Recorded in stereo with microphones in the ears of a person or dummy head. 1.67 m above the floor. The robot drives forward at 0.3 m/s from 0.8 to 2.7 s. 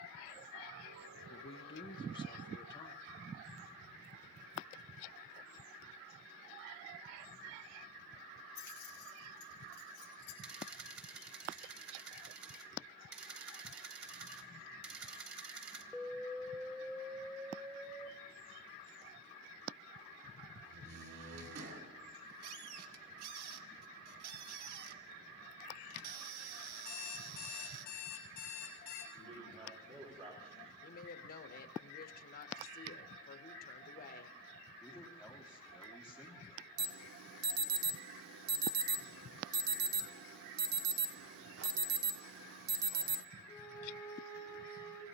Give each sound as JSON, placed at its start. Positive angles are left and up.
{"t": 1.3, "sound": "a man speaking", "side_deg": 40, "distance_m": 0.6}
{"t": 8.6, "sound": "keys jangling", "side_deg": 60, "distance_m": 7.0}
{"t": 10.4, "sound": "a camera shutter", "side_deg": -60, "distance_m": 1.5}
{"t": 15.9, "sound": "an alarm", "side_deg": 5, "distance_m": 0.6}
{"t": 20.6, "sound": "a door slam", "side_deg": -75, "distance_m": 5.0}
{"t": 22.1, "sound": "a squeak", "side_deg": -55, "distance_m": 1.4}
{"t": 26.9, "sound": "an alarm clock", "side_deg": 55, "distance_m": 6.5}
{"t": 29.1, "sound": "a man speaking", "side_deg": -25, "distance_m": 5.0}
{"t": 30.8, "sound": "a woman speaking", "side_deg": 50, "distance_m": 1.0}
{"t": 34.8, "sound": "a man speaking", "side_deg": 0, "distance_m": 2.5}
{"t": 36.8, "sound": "an alarm", "side_deg": -65, "distance_m": 0.6}
{"t": 43.5, "sound": "a flute", "side_deg": 20, "distance_m": 1.9}